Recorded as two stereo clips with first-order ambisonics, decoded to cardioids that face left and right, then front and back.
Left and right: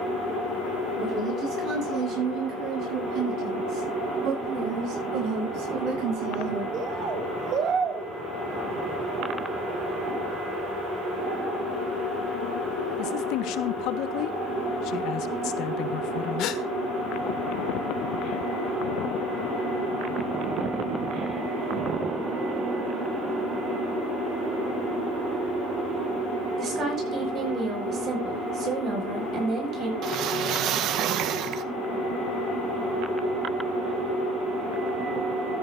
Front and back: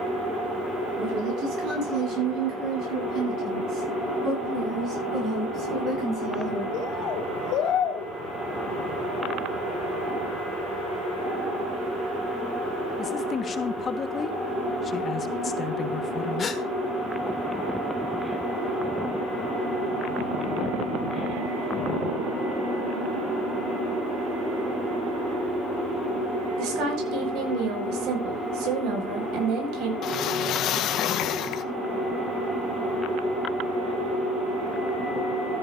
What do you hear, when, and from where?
1.0 s a woman speaking: 145° right, 9 m; by 6.6 s 115° right, 11.5 m
6.7 s a bird: 40° right, 4.5 m
13.0 s a woman speaking: 65° left, 1.2 m
16.4 s a gasp: 65° left, 1.3 m
26.6 s a woman speaking: 150° right, 6 m
30.0 s a whoosh: 45° right, 0.9 m